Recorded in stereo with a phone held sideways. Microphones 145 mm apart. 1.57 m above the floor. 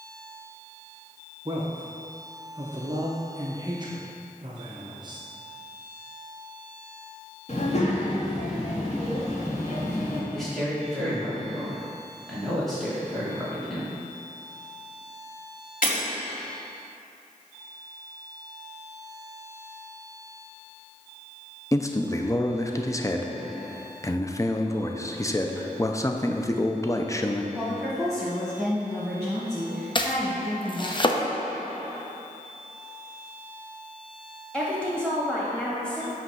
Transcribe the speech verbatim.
Wealth of the love and hatred of animals. You stared very hard at Laura. I know it stared very hard at him. Instantly, Laura lifted his head, and in a failing voice, he said, while something of the old light shone. While the professor was bending over Jonesy, trying to bring him back. Everything's all right now, except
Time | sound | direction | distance
1.4 | a man speaking | 30° right (ahead or behind) | 0.7 m
7.5 | a child speaking | 50° left (ahead or behind) | 1.9 m
10.3 | a man speaking | centre (ahead or behind) | 2 m
15.8 | breaking glass | 65° left (ahead or behind) | 2 m
21.7 | a man speaking | 20° left (ahead or behind) | 0.5 m
27.6 | a woman speaking | 5° right (ahead or behind) | 1.5 m
29.9 | chopping | 35° left (ahead or behind) | 0.6 m
34.5 | a woman speaking | 10° left (ahead or behind) | 2.0 m